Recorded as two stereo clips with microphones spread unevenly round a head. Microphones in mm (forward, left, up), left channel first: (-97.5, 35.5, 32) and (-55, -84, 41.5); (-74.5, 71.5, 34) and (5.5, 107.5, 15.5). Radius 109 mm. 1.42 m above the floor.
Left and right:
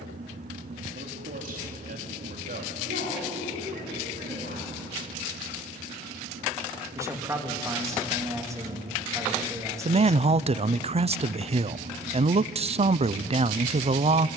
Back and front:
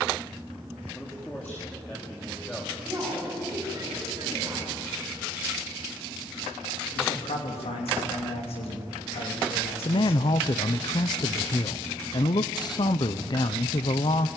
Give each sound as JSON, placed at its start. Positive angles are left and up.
{"t": 0.9, "sound": "a man speaking", "azimuth_deg": -75, "distance_m": 3.5}
{"t": 2.8, "sound": "a woman speaking", "azimuth_deg": -55, "distance_m": 10.0}
{"t": 7.0, "sound": "a man speaking", "azimuth_deg": -135, "distance_m": 3.0}
{"t": 9.8, "sound": "a man speaking", "azimuth_deg": -105, "distance_m": 0.5}